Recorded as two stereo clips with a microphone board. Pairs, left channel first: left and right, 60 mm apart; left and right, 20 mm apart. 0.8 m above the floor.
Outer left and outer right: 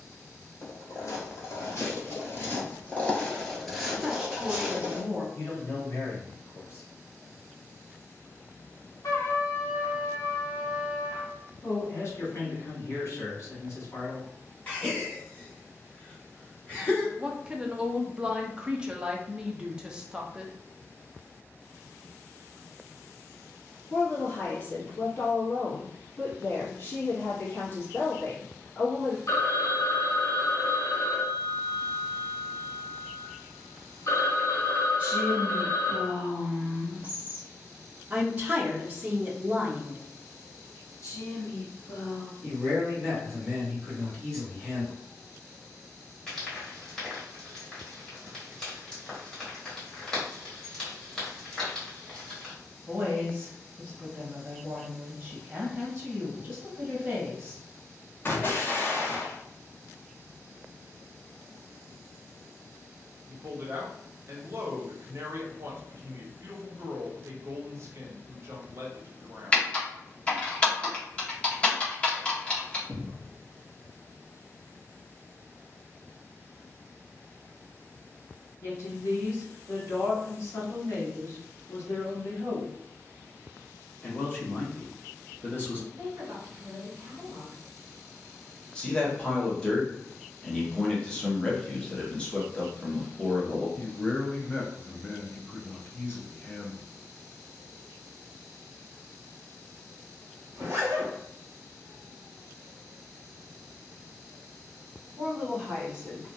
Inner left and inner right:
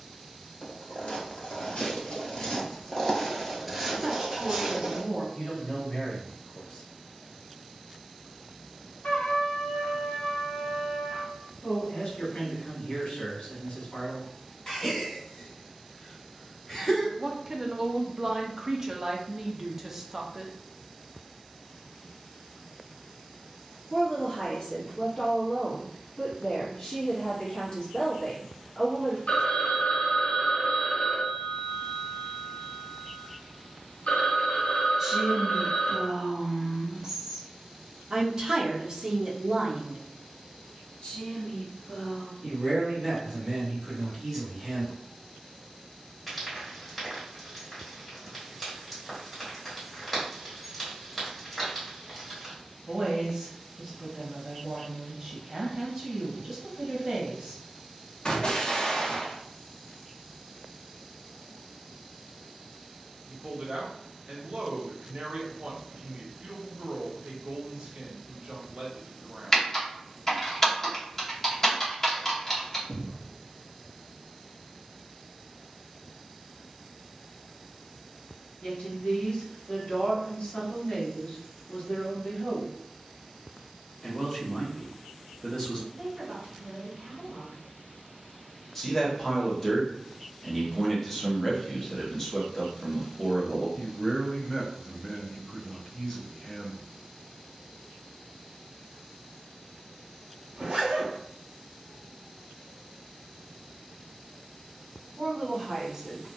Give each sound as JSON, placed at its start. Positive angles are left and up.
{"t": 0.6, "sound": "footsteps", "side_deg": 60, "distance_m": 1.6}
{"t": 4.0, "sound": "a woman speaking", "side_deg": -15, "distance_m": 1.0}
{"t": 5.3, "sound": "a man speaking", "side_deg": 45, "distance_m": 1.3}
{"t": 9.0, "sound": "a trumpet", "side_deg": 65, "distance_m": 0.6}
{"t": 11.6, "sound": "a man speaking", "side_deg": 60, "distance_m": 1.6}
{"t": 14.7, "sound": "a gasp", "side_deg": 25, "distance_m": 1.1}
{"t": 17.2, "sound": "a woman speaking", "side_deg": -15, "distance_m": 0.5}
{"t": 23.9, "sound": "a woman speaking", "side_deg": 35, "distance_m": 1.1}
{"t": 29.3, "sound": "a phone ringing", "side_deg": 60, "distance_m": 0.7}
{"t": 35.0, "sound": "a woman speaking", "side_deg": -20, "distance_m": 1.0}
{"t": 38.1, "sound": "a woman speaking", "side_deg": -25, "distance_m": 0.5}
{"t": 41.0, "sound": "a woman speaking", "side_deg": 60, "distance_m": 1.1}
{"t": 42.4, "sound": "a man speaking", "side_deg": 15, "distance_m": 1.8}
{"t": 46.3, "sound": "frying", "side_deg": 10, "distance_m": 1.5}
{"t": 52.9, "sound": "a woman speaking", "side_deg": -25, "distance_m": 0.8}
{"t": 58.2, "sound": "an explosion", "side_deg": 40, "distance_m": 0.5}
{"t": 63.3, "sound": "a man speaking", "side_deg": -50, "distance_m": 0.8}
{"t": 69.5, "sound": "typing on a keyboard", "side_deg": 20, "distance_m": 0.8}
{"t": 72.9, "sound": "a cupboard door", "side_deg": 10, "distance_m": 0.7}
{"t": 78.6, "sound": "a woman speaking", "side_deg": 55, "distance_m": 1.3}
{"t": 84.0, "sound": "a man speaking", "side_deg": 30, "distance_m": 0.7}
{"t": 85.9, "sound": "a woman speaking", "side_deg": -60, "distance_m": 1.3}
{"t": 88.8, "sound": "a man speaking", "side_deg": 15, "distance_m": 0.8}
{"t": 93.8, "sound": "a man speaking", "side_deg": 35, "distance_m": 0.7}
{"t": 100.5, "sound": "a zipper", "side_deg": -50, "distance_m": 1.0}
{"t": 105.2, "sound": "a woman speaking", "side_deg": -15, "distance_m": 0.9}